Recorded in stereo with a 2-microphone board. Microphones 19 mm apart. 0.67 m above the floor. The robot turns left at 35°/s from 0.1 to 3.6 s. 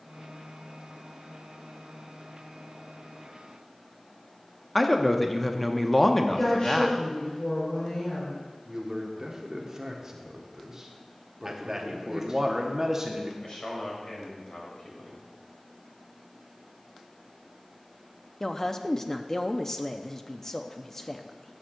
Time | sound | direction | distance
4.8 | a man speaking | 5° left (ahead or behind) | 0.7 m
6.3 | a woman speaking | 70° left (ahead or behind) | 2.5 m
8.7 | a man speaking | 25° right (ahead or behind) | 1.4 m
11.4 | a man speaking | 25° right (ahead or behind) | 1.0 m
13.4 | a man speaking | 50° left (ahead or behind) | 3 m
18.4 | a woman speaking | 20° left (ahead or behind) | 0.5 m